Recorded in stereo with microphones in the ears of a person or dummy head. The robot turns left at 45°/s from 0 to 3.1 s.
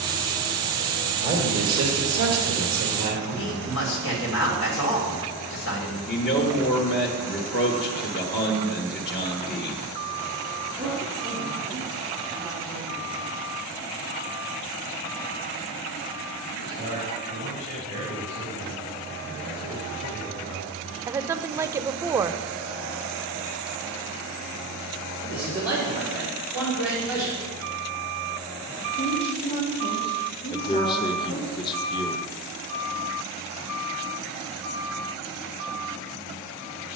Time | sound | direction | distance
1.2 | a man speaking | 55° right | 2.5 m
3.3 | a man speaking | 75° left (ahead or behind) | 2 m
6.1 | a man speaking | 50° left (ahead or behind) | 1.2 m
10.8 | a woman speaking | 10° right (ahead or behind) | 1.9 m
16.5 | a man speaking | 45° right (ahead or behind) | 3.5 m
21.1 | a woman speaking | 20° right (ahead or behind) | 0.6 m
25.2 | a man speaking | 10° right (ahead or behind) | 4.5 m
28.9 | a woman speaking | 50° left (ahead or behind) | 2.5 m
30.5 | a man speaking | 20° left (ahead or behind) | 0.7 m